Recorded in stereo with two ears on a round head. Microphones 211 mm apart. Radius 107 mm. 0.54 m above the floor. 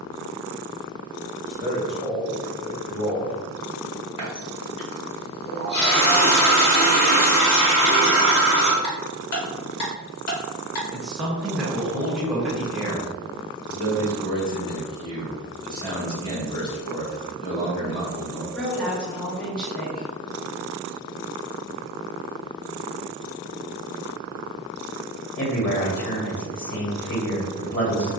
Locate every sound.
1.4 s a man speaking: 40° left (ahead or behind), 1.5 m
4.2 s a running tap: 25° left (ahead or behind), 1.0 m
8.8 s ticking: 85° left, 1.1 m
10.9 s a man speaking: 5° right (ahead or behind), 1.0 m
13.7 s a man speaking: 20° left (ahead or behind), 1.0 m
18.5 s a woman speaking: 5° left (ahead or behind), 1.4 m
25.4 s a man speaking: 40° left (ahead or behind), 1.5 m